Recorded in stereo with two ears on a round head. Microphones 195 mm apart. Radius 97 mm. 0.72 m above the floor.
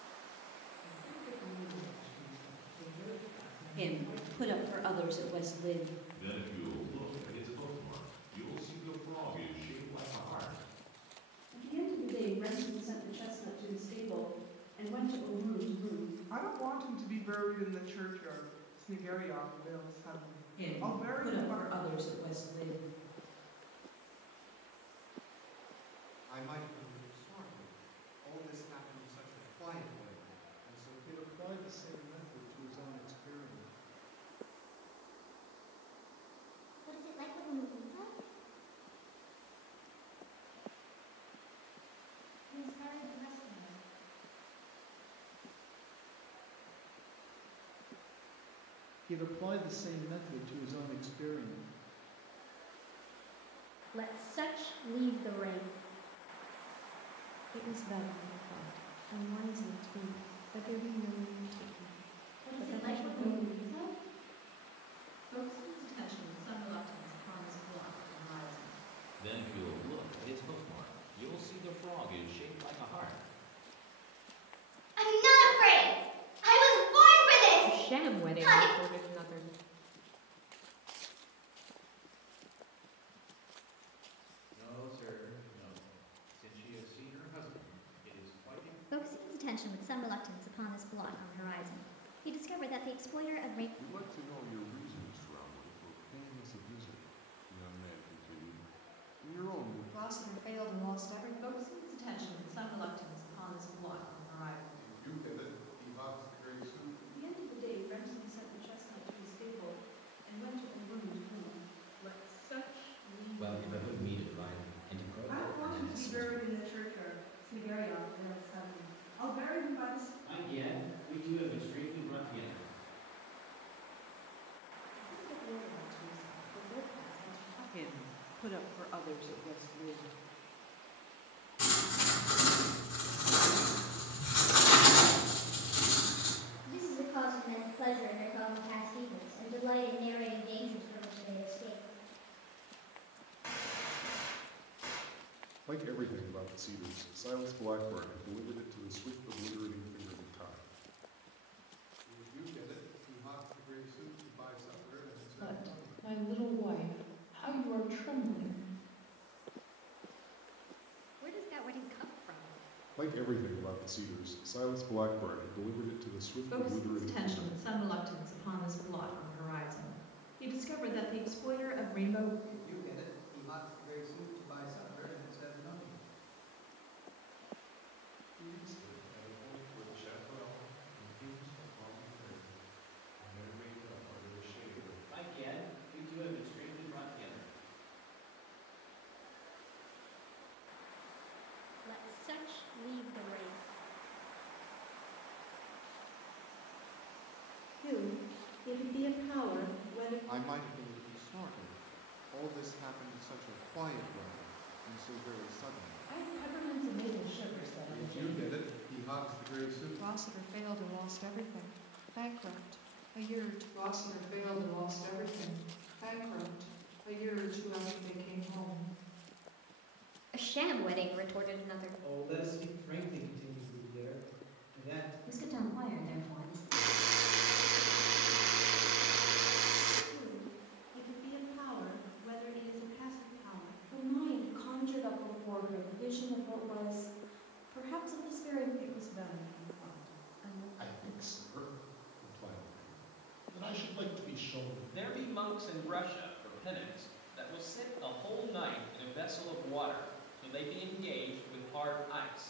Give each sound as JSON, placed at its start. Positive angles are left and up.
{"t": 0.8, "sound": "a woman speaking", "side_deg": 25, "distance_m": 1.8}
{"t": 3.8, "sound": "a woman speaking", "side_deg": -30, "distance_m": 0.9}
{"t": 6.2, "sound": "a man speaking", "side_deg": 75, "distance_m": 2.5}
{"t": 11.5, "sound": "a woman speaking", "side_deg": 10, "distance_m": 1.8}
{"t": 16.3, "sound": "a woman speaking", "side_deg": -5, "distance_m": 1.2}
{"t": 20.6, "sound": "a woman speaking", "side_deg": 45, "distance_m": 1.6}
{"t": 26.3, "sound": "a man speaking", "side_deg": 0, "distance_m": 1.6}
{"t": 31.1, "sound": "a man speaking", "side_deg": -15, "distance_m": 0.8}
{"t": 36.9, "sound": "a woman speaking", "side_deg": 30, "distance_m": 1.6}
{"t": 42.5, "sound": "a woman speaking", "side_deg": 55, "distance_m": 2.0}
{"t": 49.1, "sound": "a man speaking", "side_deg": -30, "distance_m": 0.5}
{"t": 53.9, "sound": "a woman speaking", "side_deg": -15, "distance_m": 0.5}
{"t": 57.5, "sound": "a woman speaking", "side_deg": -20, "distance_m": 0.6}
{"t": 62.5, "sound": "a woman speaking", "side_deg": 10, "distance_m": 2.5}
{"t": 65.3, "sound": "a woman speaking", "side_deg": -50, "distance_m": 2.5}
{"t": 69.2, "sound": "a man speaking", "side_deg": -25, "distance_m": 0.8}
{"t": 75.0, "sound": "a shout", "side_deg": -50, "distance_m": 2.0}
{"t": 77.7, "sound": "a woman speaking", "side_deg": -5, "distance_m": 0.5}
{"t": 84.5, "sound": "a man speaking", "side_deg": 35, "distance_m": 1.1}
{"t": 88.9, "sound": "a woman speaking", "side_deg": 40, "distance_m": 0.5}
{"t": 93.8, "sound": "a man speaking", "side_deg": 20, "distance_m": 0.5}
{"t": 99.9, "sound": "a woman speaking", "side_deg": 20, "distance_m": 0.9}
{"t": 101.4, "sound": "a woman speaking", "side_deg": 75, "distance_m": 2.0}
{"t": 104.7, "sound": "a man speaking", "side_deg": 75, "distance_m": 1.6}
{"t": 107.0, "sound": "a woman speaking", "side_deg": 70, "distance_m": 1.5}
{"t": 112.0, "sound": "a woman speaking", "side_deg": 40, "distance_m": 1.7}
{"t": 113.4, "sound": "a man speaking", "side_deg": -20, "distance_m": 1.1}
{"t": 115.3, "sound": "a woman speaking", "side_deg": -50, "distance_m": 2.0}
{"t": 120.2, "sound": "a man speaking", "side_deg": -20, "distance_m": 3.0}
{"t": 125.0, "sound": "a woman speaking", "side_deg": 15, "distance_m": 0.9}
{"t": 127.7, "sound": "a woman speaking", "side_deg": 5, "distance_m": 0.5}
{"t": 131.6, "sound": "writing", "side_deg": 80, "distance_m": 1.0}
{"t": 136.7, "sound": "a woman speaking", "side_deg": 25, "distance_m": 1.0}
{"t": 143.4, "sound": "a gunshot", "side_deg": 10, "distance_m": 0.7}
{"t": 145.7, "sound": "a man speaking", "side_deg": -15, "distance_m": 0.6}
{"t": 152.1, "sound": "a man speaking", "side_deg": -30, "distance_m": 1.4}
{"t": 155.4, "sound": "a woman speaking", "side_deg": 30, "distance_m": 1.2}
{"t": 161.2, "sound": "a woman speaking", "side_deg": -45, "distance_m": 0.6}
{"t": 163.0, "sound": "a man speaking", "side_deg": 20, "distance_m": 0.6}
{"t": 166.5, "sound": "a woman speaking", "side_deg": 45, "distance_m": 1.7}
{"t": 172.4, "sound": "a man speaking", "side_deg": 20, "distance_m": 1.5}
{"t": 178.4, "sound": "a man speaking", "side_deg": 5, "distance_m": 2.5}
{"t": 185.1, "sound": "a man speaking", "side_deg": 5, "distance_m": 3.0}
{"t": 191.8, "sound": "a woman speaking", "side_deg": -25, "distance_m": 0.7}
{"t": 197.8, "sound": "a woman speaking", "side_deg": 50, "distance_m": 1.5}
{"t": 200.3, "sound": "a man speaking", "side_deg": -20, "distance_m": 0.5}
{"t": 206.1, "sound": "a woman speaking", "side_deg": 15, "distance_m": 1.3}
{"t": 207.9, "sound": "a man speaking", "side_deg": 10, "distance_m": 1.4}
{"t": 210.0, "sound": "a woman speaking", "side_deg": -25, "distance_m": 0.5}
{"t": 213.7, "sound": "a woman speaking", "side_deg": 25, "distance_m": 2.5}
{"t": 220.3, "sound": "a woman speaking", "side_deg": -35, "distance_m": 0.9}
{"t": 222.0, "sound": "a man speaking", "side_deg": -40, "distance_m": 2.5}
{"t": 225.3, "sound": "a woman speaking", "side_deg": 5, "distance_m": 1.8}
{"t": 226.7, "sound": "a buzzer", "side_deg": -65, "distance_m": 0.5}
{"t": 230.1, "sound": "a woman speaking", "side_deg": 65, "distance_m": 1.3}
{"t": 233.9, "sound": "a woman speaking", "side_deg": 5, "distance_m": 1.4}
{"t": 238.8, "sound": "a woman speaking", "side_deg": 0, "distance_m": 1.4}
{"t": 240.8, "sound": "a man speaking", "side_deg": -10, "distance_m": 1.6}
{"t": 244.9, "sound": "a man speaking", "side_deg": 20, "distance_m": 1.3}